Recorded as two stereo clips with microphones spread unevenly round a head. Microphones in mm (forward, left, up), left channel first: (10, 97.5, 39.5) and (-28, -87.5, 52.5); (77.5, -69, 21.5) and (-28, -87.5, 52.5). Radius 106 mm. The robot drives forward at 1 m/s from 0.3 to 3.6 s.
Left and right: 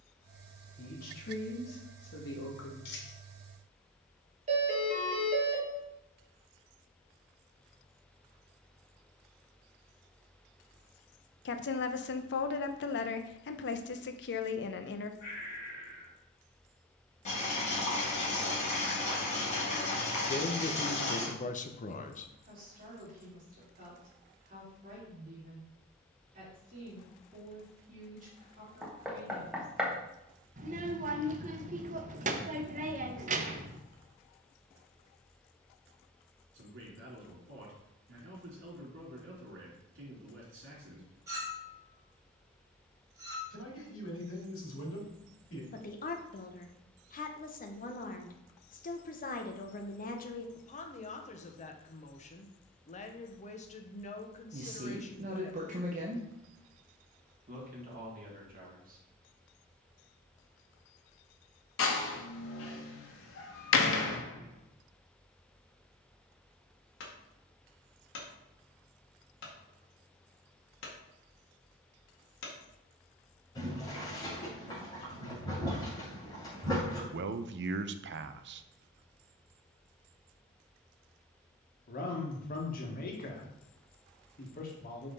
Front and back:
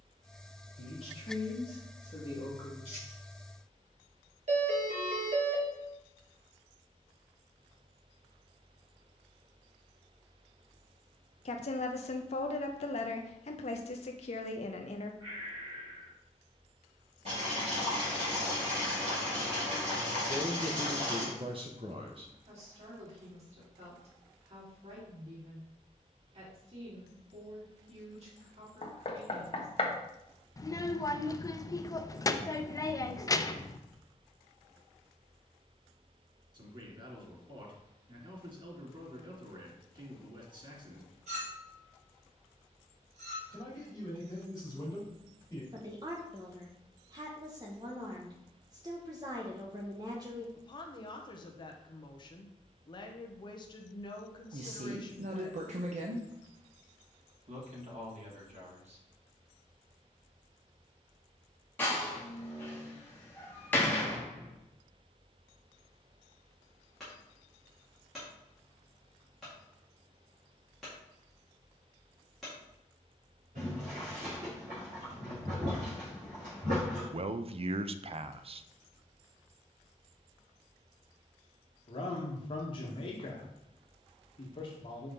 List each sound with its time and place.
0.8 s a woman speaking: 35° left, 3 m; by 2.8 s 70° left, 1.9 m
2.9 s a dropped coin: 110° left, 2 m; by 3.2 s 120° left, 2 m
4.5 s a doorbell: 155° right, 2.5 m
11.4 s a woman speaking: 45° left, 0.7 m
15.2 s breathing: 120° left, 3.5 m
17.2 s boiling: 135° left, 3.5 m
20.2 s a man speaking: 130° left, 0.8 m
22.5 s a woman speaking: 150° right, 3 m
28.8 s knocking: 15° right, 1.1 m
30.6 s a child speaking: 50° right, 0.9 m
36.5 s a man speaking: 125° right, 3.5 m
41.3 s a clink: 175° right, 3.5 m
43.5 s a man speaking: 85° left, 2.5 m
45.7 s a woman speaking: 120° left, 1.1 m
50.5 s a woman speaking: 35° left, 1.0 m
54.5 s a woman speaking: 155° right, 0.9 m
57.5 s a man speaking: 145° right, 2 m
61.8 s a door slam: 95° left, 1.2 m
67.0 s a clunk: 100° left, 1.9 m
73.5 s boiling: 150° left, 3 m
77.1 s a man speaking: 135° right, 0.5 m
81.9 s a man speaking: 40° left, 1.5 m